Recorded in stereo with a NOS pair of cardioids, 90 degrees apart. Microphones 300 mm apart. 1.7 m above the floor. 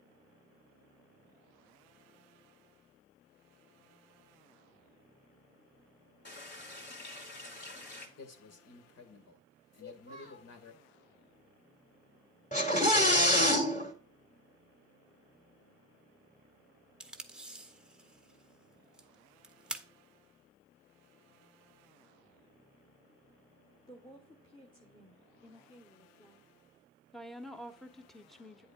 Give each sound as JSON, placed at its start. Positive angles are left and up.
{"t": 6.2, "sound": "a running tap", "azimuth_deg": 35, "distance_m": 3.0}
{"t": 8.2, "sound": "a man speaking", "azimuth_deg": 55, "distance_m": 2.0}
{"t": 9.7, "sound": "a child speaking", "azimuth_deg": 40, "distance_m": 3.0}
{"t": 12.5, "sound": "a scream", "azimuth_deg": 25, "distance_m": 3.0}
{"t": 17.0, "sound": "tape being pulled", "azimuth_deg": -5, "distance_m": 1.1}
{"t": 23.9, "sound": "a woman speaking", "azimuth_deg": 15, "distance_m": 1.6}
{"t": 27.1, "sound": "a woman speaking", "azimuth_deg": 0, "distance_m": 1.2}